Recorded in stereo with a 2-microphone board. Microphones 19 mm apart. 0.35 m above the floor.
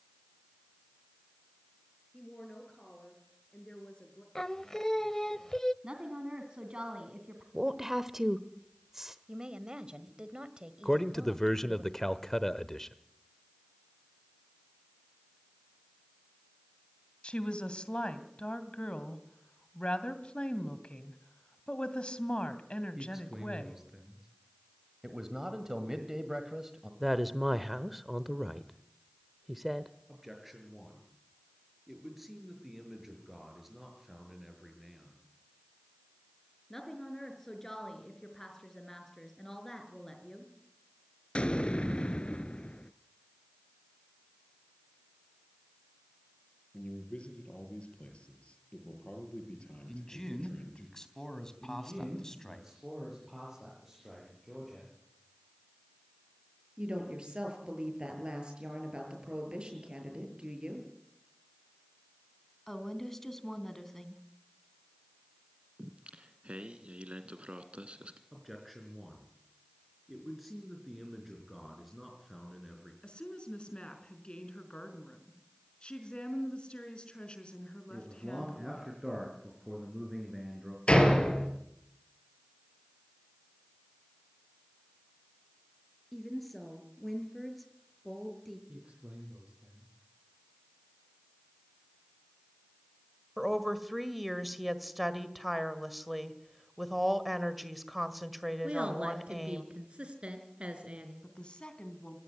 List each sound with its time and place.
2.1 s a woman speaking: 55° left (ahead or behind), 7 m; by 4.2 s 60° left (ahead or behind), 5.5 m
4.3 s singing: 25° left (ahead or behind), 0.6 m
5.8 s a woman speaking: 55° right (ahead or behind), 3 m
7.5 s a woman speaking: 20° right (ahead or behind), 1.0 m
9.3 s a woman speaking: 45° right (ahead or behind), 1.7 m
10.8 s a man speaking: 20° left (ahead or behind), 0.9 m
17.2 s a woman speaking: 60° left (ahead or behind), 2 m
22.9 s a man speaking: 20° right (ahead or behind), 6 m
25.0 s a man speaking: 20° right (ahead or behind), 1.5 m
27.0 s a woman speaking: 5° right (ahead or behind), 1.0 m
30.1 s a man speaking: 10° right (ahead or behind), 7 m
36.7 s a woman speaking: 25° left (ahead or behind), 5.5 m
41.4 s an explosion: 70° left (ahead or behind), 0.8 m
46.7 s a man speaking: 80° left, 7 m
49.9 s a man speaking: 25° left (ahead or behind), 3 m
51.6 s a man speaking: 5° right (ahead or behind), 9 m
56.8 s a woman speaking: 55° right (ahead or behind), 8 m
62.7 s a woman speaking: 15° left (ahead or behind), 2.5 m
65.8 s singing: 80° right, 1.9 m
68.3 s a man speaking: 5° right (ahead or behind), 4 m
73.0 s a woman speaking: 55° left (ahead or behind), 4.5 m
77.9 s a man speaking: 15° right (ahead or behind), 5.5 m
80.9 s a door slam: 60° left (ahead or behind), 4.5 m
86.1 s a woman speaking: centre (ahead or behind), 5.5 m
88.7 s a man speaking: 80° right, 9 m
93.4 s a woman speaking: centre (ahead or behind), 1.8 m
98.6 s a woman speaking: 70° right (ahead or behind), 5 m
101.2 s a woman speaking: 60° left (ahead or behind), 3.5 m